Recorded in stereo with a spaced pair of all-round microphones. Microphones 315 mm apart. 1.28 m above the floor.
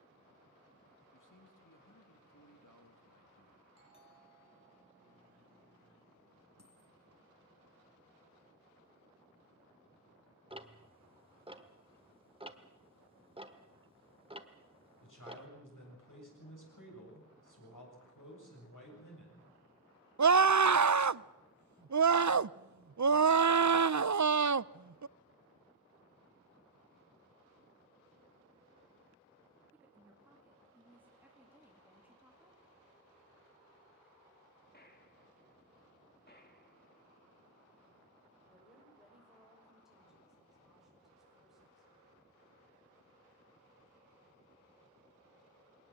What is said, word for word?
There seems to be one hundred forty dollars left. The child was then placed in his cradle, swathed close in white linen. Ah! Ah! Ah!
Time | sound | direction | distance
1.1 | a man speaking | 75° left (ahead or behind) | 2 m
3.8 | a doorbell | 20° left (ahead or behind) | 6.5 m
6.6 | a dropped coin | 55° right (ahead or behind) | 2.5 m
10.5 | ticking | 15° right (ahead or behind) | 1.2 m
15.0 | a man speaking | 75° left (ahead or behind) | 7.5 m
20.2 | a scream | 65° right (ahead or behind) | 0.5 m
29.7 | a woman speaking | 5° right (ahead or behind) | 3 m
34.7 | a gunshot | 30° left (ahead or behind) | 1.8 m
38.4 | a woman speaking | centre (ahead or behind) | 7 m